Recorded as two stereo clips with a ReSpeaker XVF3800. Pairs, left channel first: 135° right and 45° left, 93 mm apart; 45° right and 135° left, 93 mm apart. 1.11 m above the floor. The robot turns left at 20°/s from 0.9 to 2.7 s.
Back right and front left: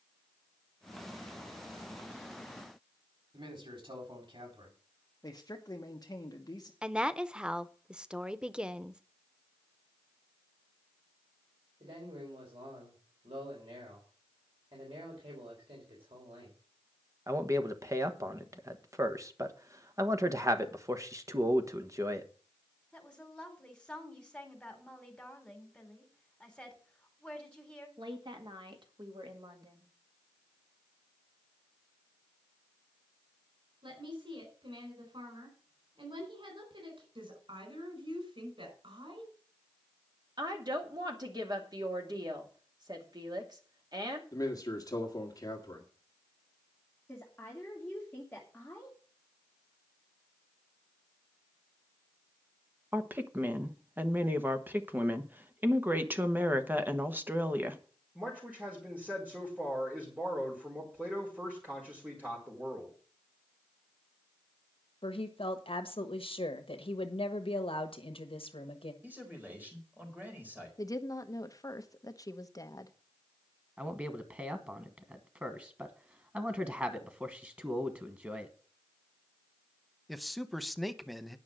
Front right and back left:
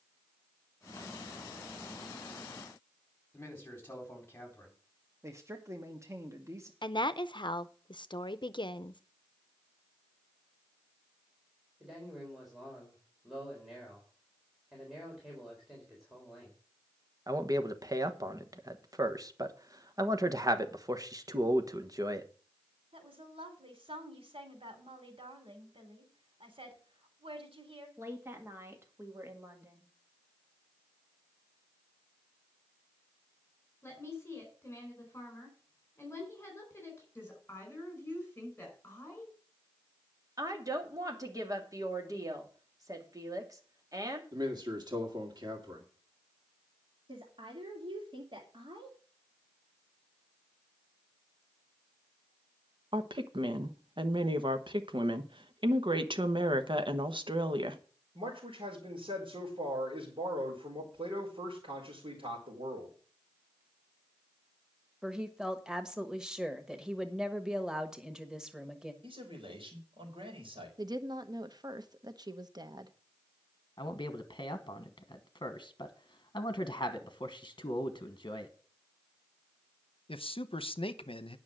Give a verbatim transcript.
The ministers telephoned Catherine. They strictly maintained a decent... And that is how the story begins. The dining room was long, low, and narrow, and a narrow table extended its whole length. I won't be able to pay up on it at first, but I want her to have it before she's too old to enjoy it. That was a lovely song you sang about Molly Darling, Billy. I said, where did you hear? Late that night, we were in London. Let me see it, commanded the farmer. And when he had looked at it, does either of you think that I... I don't want to give up the ordeal, said Felix, and... The ministers telephoned Catherine. Does either of you think that I... Our picked men, and many of our picked women, immigrate to America and Australia. Much which has been said so far is borrowed from what Plato first consciously taught the world. For he felt absolutely sure that he would never be allowed to enter this room again. He's a relation on Granny's side. They did not know at first that she was Dad. I won't be able to pay up on it at first, but I want her to have it before she's too old to enjoy it. If Super Snake Men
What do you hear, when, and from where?
3.3 s a man speaking: 20° left, 4 m
5.2 s a man speaking: 175° right, 1.1 m
6.8 s a woman speaking: 35° right, 0.7 m
11.8 s a man speaking: 50° left, 4 m
17.3 s a man speaking: 95° left, 1.2 m
22.9 s a woman speaking: 140° left, 3.5 m
28.0 s a woman speaking: 75° left, 2 m
33.8 s a woman speaking: 20° left, 4 m
37.1 s a woman speaking: 20° left, 5.5 m
40.4 s a woman speaking: 85° left, 2.5 m
44.3 s a man speaking: 175° left, 1.8 m
47.1 s a woman speaking: 150° left, 2.5 m
52.9 s a woman speaking: 110° left, 1.1 m
58.1 s a man speaking: 120° left, 4.5 m
65.0 s a woman speaking: 140° right, 1.4 m
69.0 s a man speaking: 115° left, 4.5 m
70.8 s a woman speaking: 175° left, 1.0 m
73.8 s a man speaking: 25° right, 1.1 m
80.1 s a man speaking: 45° right, 0.8 m